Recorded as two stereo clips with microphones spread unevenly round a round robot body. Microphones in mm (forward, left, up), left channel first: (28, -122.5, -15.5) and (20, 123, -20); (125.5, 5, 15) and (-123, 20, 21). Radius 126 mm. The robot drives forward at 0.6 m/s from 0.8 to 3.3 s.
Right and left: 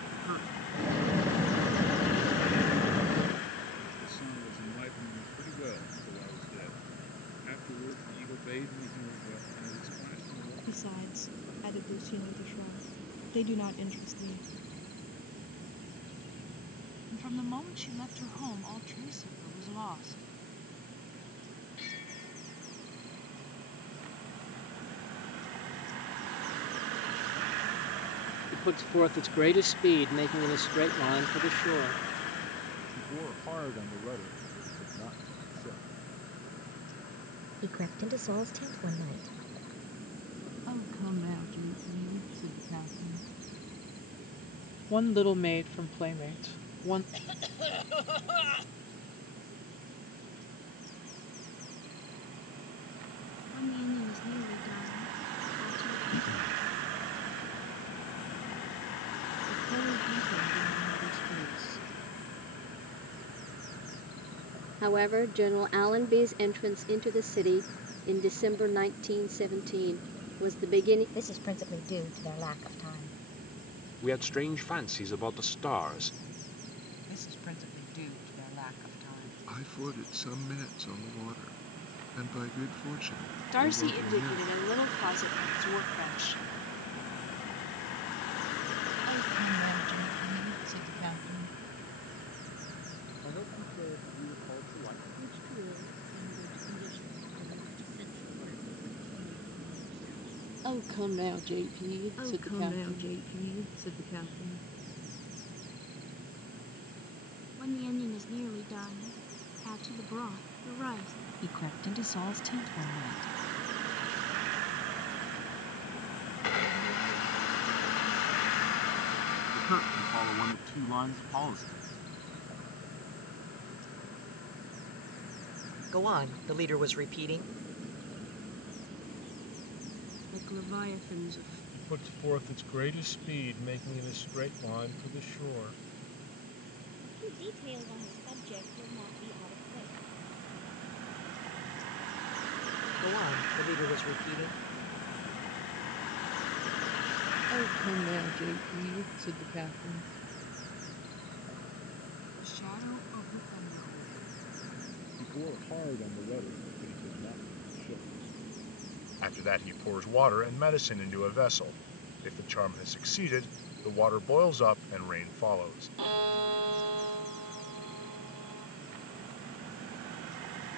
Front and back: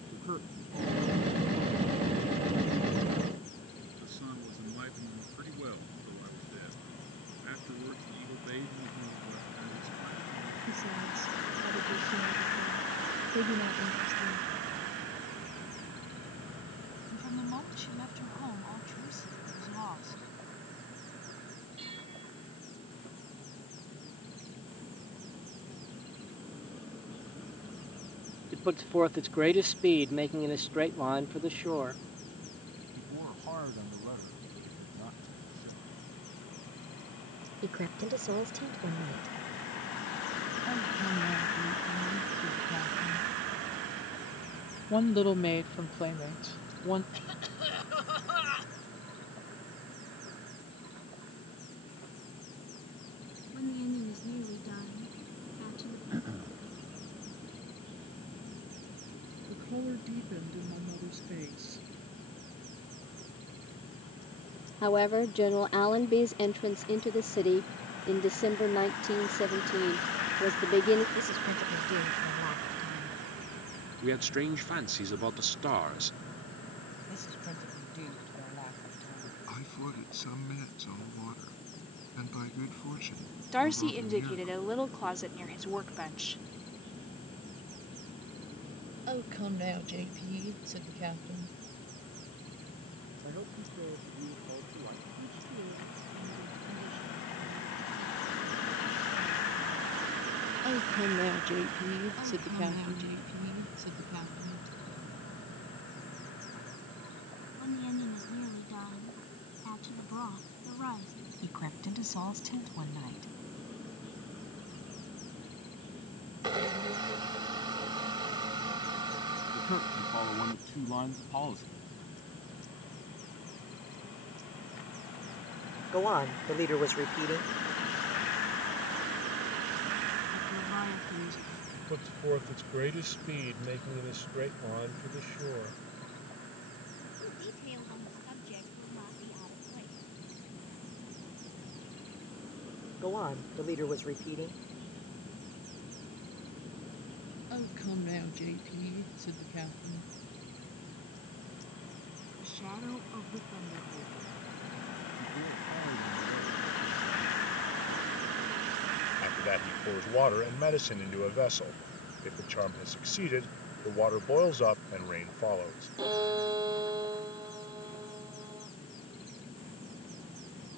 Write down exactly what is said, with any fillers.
Huh. The sun was enlivening me pretty well until I was dead. Afterwards, the eagle bathed in his milk oil and it expired. Besides, added Luciana before, they do not interest me. And from the moment she left her home, all trace of her was lost. It puts forth its greatest speed, making in a straight line for the shore. He bore hard on the rudder so it could not take the ship. He crept into Saul's tent one night. I cannot wait to meet you, Captain. One little maid from Playmates. One... When the onion is nearly done, Walter. The color deepened in my mother's face. However, General Allenby's entrance into the city in December nineteen seventeen was the beginning. This is principally due to their lack of time. We had strange fancies about the stars. This is principally due to their lack of time. I floated some minutes on the water, and by good fortune... Darcy indicated a little closet near his workbench. "Oh, come now, J P, said the captain. I hope you cared that we were called to light. Which cared, under the conditions we used to decide whether to commit or not. "Oh, come now, J P, oh, said the captain. Oh, come now, J P, said the captain. When the onion is nearly done, add to the broth the rice." He crept into Saul's tent one night. It hurt to follow one of two lines of policy. "Go on," the leader was repeating. "Like leviathans of..." It puts forth its greatest speed, making in a straight line for the shore. The details on the subject will not be out of place. "Go on," the leader was repeating. "Oh, come now, J P, said the captain. The shadow of the thunderbolt. He bore hard on the rudder so he could not take the ship. After that he pours water and medicine into a vessel. If the charm has succeeded, the water boils up and rain follows.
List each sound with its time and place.
0.1 s a man speaking: 110° left; by 2.3 s 120° left
4.0 s a man speaking: 145° right
10.7 s a woman speaking: 130° right
17.1 s a woman speaking: 5° left
21.8 s a bell: 115° right
28.5 s a man speaking: 100° right
33.0 s a man speaking: 175° right
37.6 s a woman speaking: 135° left
40.7 s a woman speaking: 65° left
44.9 s a woman speaking: 50° right
47.1 s a cough: 25° right
53.5 s a woman speaking: 60° right
56.1 s throat clearing: 105° right
59.5 s a woman speaking: 130° right
64.8 s a woman speaking: 55° left
71.2 s a woman speaking: 165° right
74.0 s a man speaking: 170° right
77.1 s a woman speaking: 70° right
79.5 s a man speaking: 5° left
83.5 s a woman speaking: 90° right
89.1 s a woman speaking: 120° left
93.2 s a man speaking: 135° right
95.2 s a woman speaking: 145° left
100.6 s a woman speaking: 145° left
102.2 s a woman speaking: 170° right
107.6 s a woman speaking: straight ahead
111.4 s a woman speaking: 20° right
116.4 s a blender: 110° right
119.5 s a man speaking: 65° right
125.9 s a man speaking: 75° left
130.3 s a woman speaking: 145° left
131.7 s a man speaking: 130° right
137.0 s a woman speaking: 25° left
143.0 s a man speaking: 80° right
147.5 s a woman speaking: 5° left
152.4 s a woman speaking: 100° right
155.2 s a man speaking: 30° right
159.2 s a man speaking: 60° right
166.0 s a violin: 100° left